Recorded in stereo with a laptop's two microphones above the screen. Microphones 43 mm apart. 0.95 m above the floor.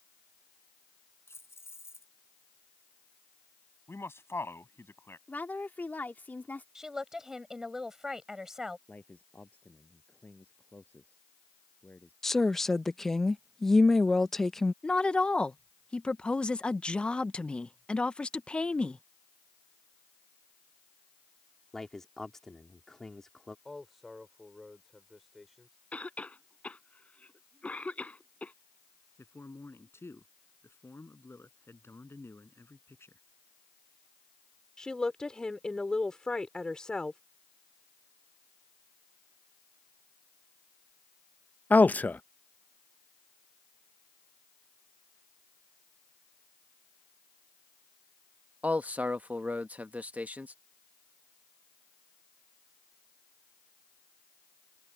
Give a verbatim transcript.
We must follow, he declared. Rather a free life seems necessary. She looked at him in a little fright at herself. Life is obstinate and clings closest where it is. Sir, said the king, ye may well take him. Not at all. He proposes a job to me and offers to pay me. Life is obstinate and clings close. All sorrowful roads have their stations. Before morning, too, the form of Lilith had dawned anew in every picture. She looked at him in a little fright at herself. Alta. All sorrowful roads have their stations.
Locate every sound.
1.3 s keys jangling: 85° left
3.9 s a man speaking: 75° left (ahead or behind)
5.3 s a woman speaking: 45° left (ahead or behind)
6.8 s a woman speaking: 10° right (ahead or behind)
8.9 s a man speaking: 40° left (ahead or behind)
12.2 s a woman speaking: 10° left (ahead or behind)
14.8 s a woman speaking: 25° left (ahead or behind)
21.7 s a man speaking: 10° left (ahead or behind)
23.6 s a man speaking: centre (ahead or behind)
25.9 s a cough: 35° left (ahead or behind)
29.2 s a man speaking: 75° left (ahead or behind)
34.8 s a woman speaking: 15° left (ahead or behind)
41.7 s a man speaking: 40° left (ahead or behind)
48.6 s a man speaking: 40° right (ahead or behind)